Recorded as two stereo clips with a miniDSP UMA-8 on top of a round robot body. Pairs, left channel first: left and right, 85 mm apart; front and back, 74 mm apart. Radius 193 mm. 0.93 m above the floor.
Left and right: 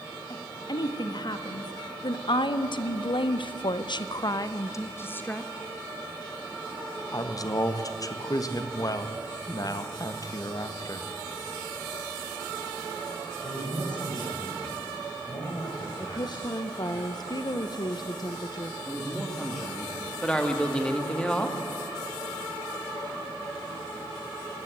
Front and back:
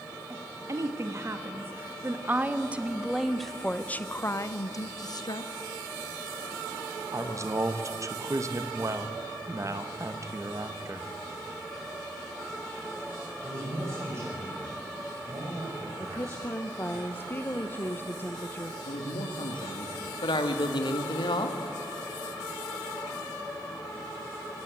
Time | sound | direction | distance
0.3 | a woman speaking | 135° left | 2 m
7.1 | a woman speaking | 135° left | 1.7 m
13.4 | a man speaking | 125° left | 5.5 m
16.0 | a woman speaking | 60° left | 1.1 m
18.8 | a man speaking | 5° left | 2 m
20.2 | a man speaking | 10° left | 1.8 m